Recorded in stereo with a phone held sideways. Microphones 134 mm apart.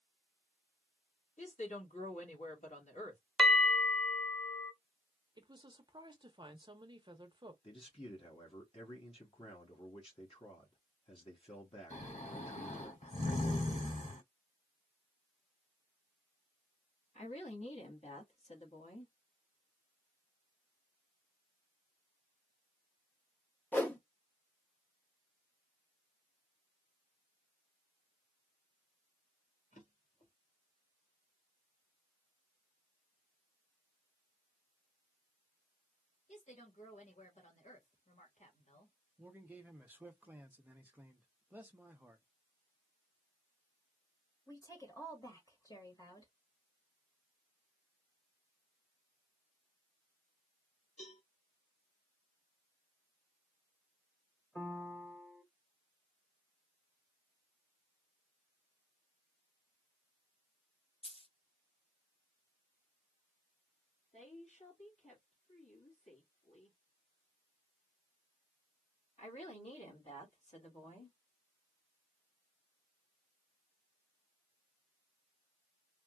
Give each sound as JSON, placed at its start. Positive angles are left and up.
{"t": 1.4, "sound": "a woman speaking", "side_deg": 65, "distance_m": 2.0}
{"t": 3.4, "sound": "a bell", "side_deg": 0, "distance_m": 0.6}
{"t": 5.4, "sound": "a woman speaking", "side_deg": -35, "distance_m": 1.0}
{"t": 7.6, "sound": "a man speaking", "side_deg": 45, "distance_m": 1.2}
{"t": 11.9, "sound": "snoring", "side_deg": 55, "distance_m": 2.0}
{"t": 17.1, "sound": "a woman speaking", "side_deg": 55, "distance_m": 1.7}
{"t": 23.7, "sound": "a whoosh", "side_deg": 15, "distance_m": 0.6}
{"t": 29.7, "sound": "a drawer", "side_deg": 70, "distance_m": 1.3}
{"t": 36.3, "sound": "a woman speaking", "side_deg": 60, "distance_m": 1.6}
{"t": 39.2, "sound": "a man speaking", "side_deg": -15, "distance_m": 0.7}
{"t": 44.5, "sound": "a woman speaking", "side_deg": 25, "distance_m": 1.3}
{"t": 51.0, "sound": "a cowbell", "side_deg": 60, "distance_m": 1.1}
{"t": 54.5, "sound": "a piano", "side_deg": 5, "distance_m": 0.7}
{"t": 61.0, "sound": "a dropped coin", "side_deg": 45, "distance_m": 0.6}
{"t": 64.1, "sound": "a woman speaking", "side_deg": 60, "distance_m": 1.9}
{"t": 69.2, "sound": "a woman speaking", "side_deg": 55, "distance_m": 1.9}